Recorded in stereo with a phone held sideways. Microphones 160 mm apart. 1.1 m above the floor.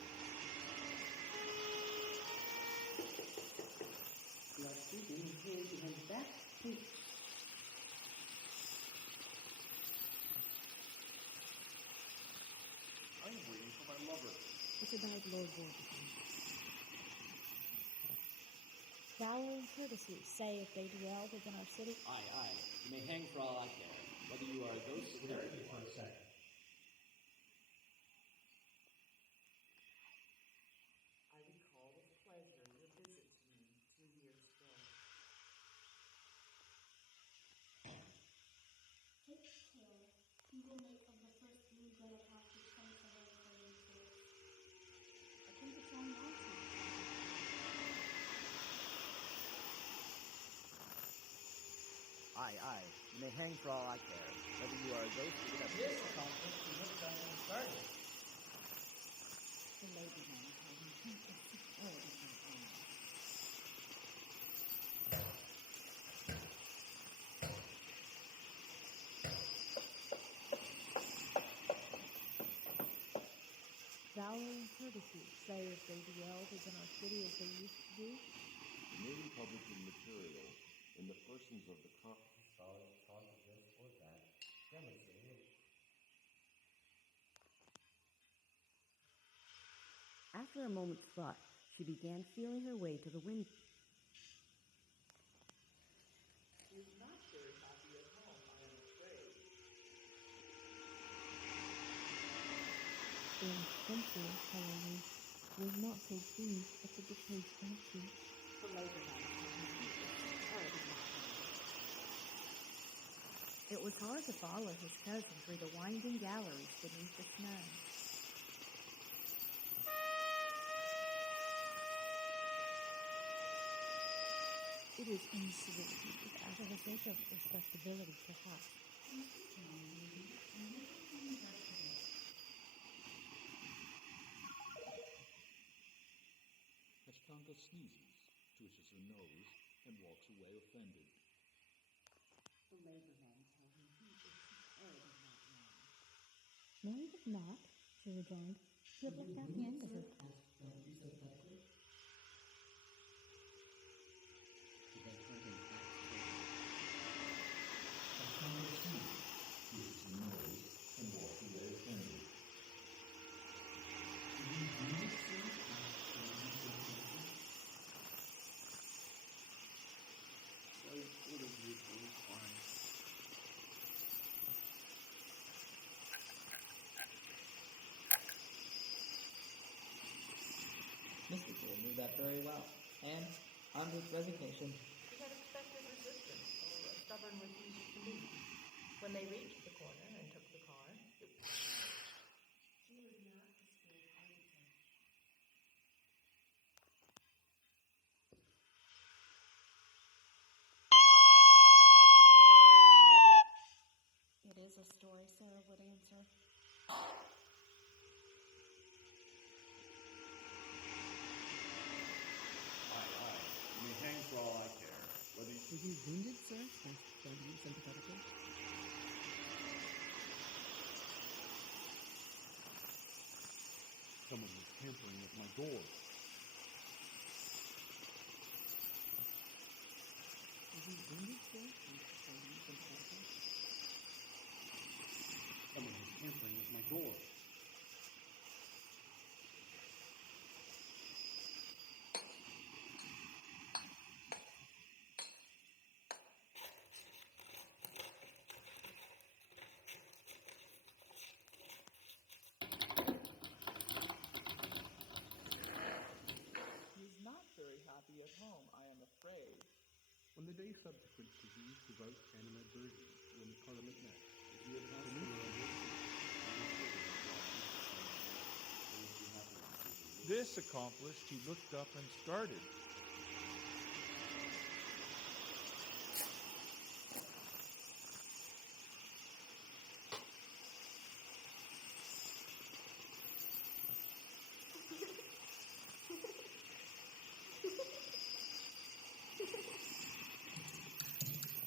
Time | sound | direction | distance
1.3 | a violin | 45° right (ahead or behind) | 3.5 m
3.0 | knocking | 80° left | 2 m
4.6 | a man speaking | 55° left (ahead or behind) | 3 m
6.9 | frying | 10° left (ahead or behind) | 1.1 m
13.2 | a man speaking | 30° right (ahead or behind) | 3 m
14.8 | a woman speaking | 65° left (ahead or behind) | 0.5 m
19.2 | a woman speaking | 45° right (ahead or behind) | 0.8 m
22.1 | a man speaking | 45° right (ahead or behind) | 2.5 m
24.9 | a man speaking | 40° right (ahead or behind) | 8.5 m
31.3 | a woman speaking | 15° left (ahead or behind) | 4 m
37.8 | a gunshot | 55° right (ahead or behind) | 1.9 m
39.2 | a woman speaking | 30° right (ahead or behind) | 9 m
45.5 | a woman speaking | 55° right (ahead or behind) | 3 m
52.4 | a man speaking | 25° right (ahead or behind) | 0.6 m
55.7 | a man speaking | centre (ahead or behind) | 6.5 m
59.8 | a woman speaking | 75° right (ahead or behind) | 1.6 m
65.1 | a door slam | 65° right (ahead or behind) | 4.5 m
69.8 | hammering | 45° left (ahead or behind) | 0.8 m
74.2 | a woman speaking | 20° right (ahead or behind) | 0.9 m
78.9 | a man speaking | 40° left (ahead or behind) | 1.7 m
82.2 | a man speaking | 35° right (ahead or behind) | 4.5 m
84.4 | a bell | 80° left | 6.5 m
90.3 | a woman speaking | 15° left (ahead or behind) | 0.6 m
93.6 | crumpling | 80° left | 8.5 m
96.7 | a woman speaking | 60° right (ahead or behind) | 4 m
103.4 | a woman speaking | 25° right (ahead or behind) | 0.8 m
108.6 | a woman speaking | 10° left (ahead or behind) | 3 m
113.7 | a woman speaking | 15° left (ahead or behind) | 1.2 m
119.9 | a trumpet | centre (ahead or behind) | 0.7 m
125.0 | a woman speaking | centre (ahead or behind) | 0.8 m
126.6 | a woman speaking | 45° right (ahead or behind) | 0.5 m
129.1 | a woman speaking | 85° left | 9 m
134.4 | a ringtone | 65° left (ahead or behind) | 1.9 m
137.1 | a man speaking | 40° left (ahead or behind) | 1.3 m
142.7 | a woman speaking | 90° right | 2 m
146.8 | a woman speaking | 55° right (ahead or behind) | 0.9 m
149.1 | a man speaking | 65° right (ahead or behind) | 9.5 m
154.9 | a man speaking | 75° right (ahead or behind) | 2.5 m
158.2 | a man speaking | 50° right (ahead or behind) | 8.5 m
164.3 | a man speaking | 40° right (ahead or behind) | 9.5 m
170.7 | a man speaking | 5° left (ahead or behind) | 3 m
176.1 | a camera shutter | 10° left (ahead or behind) | 0.7 m
181.3 | a man speaking | 45° right (ahead or behind) | 2 m
185.1 | a woman speaking | 5° left (ahead or behind) | 4.5 m
191.4 | a drill | 60° right (ahead or behind) | 8 m
192.8 | a woman speaking | 55° right (ahead or behind) | 6.5 m
198.3 | writing | 25° left (ahead or behind) | 1.9 m
200.9 | a scream | 45° left (ahead or behind) | 0.5 m
204.4 | a woman speaking | 40° right (ahead or behind) | 1.8 m
206.9 | a clap | 35° right (ahead or behind) | 6 m
212.9 | a man speaking | 80° left | 3.5 m
215.7 | a man speaking | 75° right (ahead or behind) | 0.5 m
224.3 | a man speaking | 65° left (ahead or behind) | 1.1 m
230.7 | a man speaking | 65° right (ahead or behind) | 1.0 m
235.7 | a man speaking | 60° left (ahead or behind) | 1.8 m
242.1 | hammering | 75° left (ahead or behind) | 1.6 m
246.6 | scissors | 45° left (ahead or behind) | 3 m
252.6 | typing on a keyboard | 30° right (ahead or behind) | 1.6 m
255.4 | a crack | 75° right (ahead or behind) | 7 m
256.9 | a woman speaking | 40° left (ahead or behind) | 1.5 m
260.4 | a man speaking | 10° right (ahead or behind) | 1.4 m
264.5 | a man speaking | 50° left (ahead or behind) | 3 m
270.2 | a man speaking | centre (ahead or behind) | 0.7 m
275.8 | tearing paper | 75° right (ahead or behind) | 2.5 m
280.1 | a snare drum | 5° right (ahead or behind) | 0.9 m
284.7 | a giggle | 20° left (ahead or behind) | 2 m
290.6 | typing on a keyboard | 35° right (ahead or behind) | 5.5 m